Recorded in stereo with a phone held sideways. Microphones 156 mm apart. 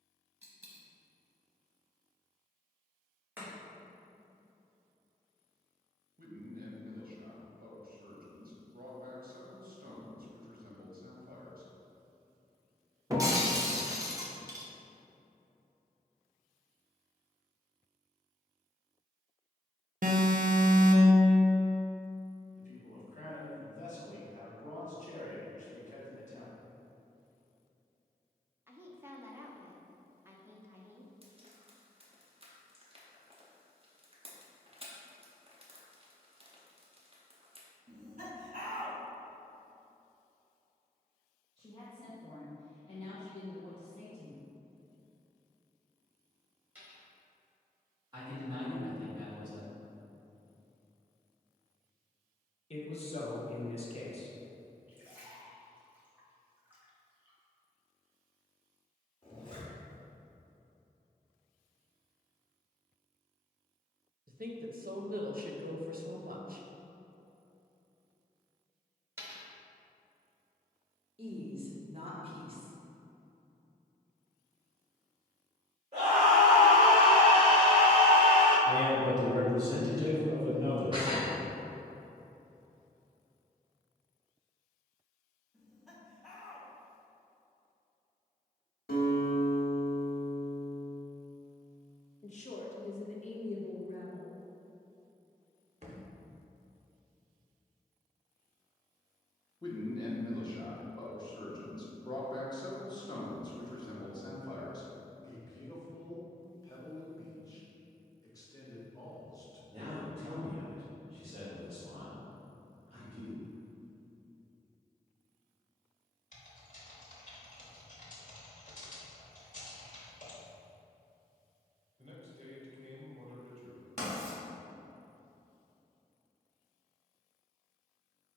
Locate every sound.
0.4 s a dropped coin: 15° right (ahead or behind), 0.9 m
3.4 s chopping: 10° right (ahead or behind), 1.5 m
6.2 s a man speaking: 70° right (ahead or behind), 0.9 m
13.1 s breaking glass: 20° right (ahead or behind), 0.6 m
20.0 s an alarm: 60° right (ahead or behind), 0.5 m
22.6 s a man speaking: 55° left (ahead or behind), 1.2 m
28.7 s a woman speaking: 15° right (ahead or behind), 0.5 m
31.2 s frying: 40° right (ahead or behind), 0.7 m
37.9 s laughter: 55° right (ahead or behind), 1.9 m
41.6 s a woman speaking: 35° left (ahead or behind), 0.7 m
46.8 s a dropped coin: 10° right (ahead or behind), 1.6 m
48.1 s a man speaking: 25° right (ahead or behind), 1.8 m
52.7 s a man speaking: 40° left (ahead or behind), 0.7 m
54.9 s a splash: 10° right (ahead or behind), 0.9 m
59.2 s a zipper: 30° left (ahead or behind), 0.9 m
64.3 s a woman speaking: 70° right (ahead or behind), 0.5 m
69.2 s a dropped coin: 15° right (ahead or behind), 0.8 m
71.2 s a woman speaking: 35° right (ahead or behind), 0.8 m
75.9 s a scream: 40° right (ahead or behind), 1.7 m
78.7 s a man speaking: 25° right (ahead or behind), 1.6 m
80.9 s dishes clattering: 30° right (ahead or behind), 0.8 m
85.5 s laughter: centre (ahead or behind), 1.2 m
88.9 s a guitar: 75° left (ahead or behind), 1.2 m
92.2 s a woman speaking: 50° left (ahead or behind), 0.8 m
95.8 s a thud: 45° right (ahead or behind), 0.7 m
99.6 s a man speaking: 25° left (ahead or behind), 0.8 m
105.2 s a man speaking: 20° left (ahead or behind), 0.9 m
109.7 s a man speaking: 40° right (ahead or behind), 1.0 m
116.3 s typing on a keyboard: 50° left (ahead or behind), 1.0 m
122.0 s a man speaking: 45° right (ahead or behind), 1.0 m
124.0 s writing: 50° right (ahead or behind), 1.8 m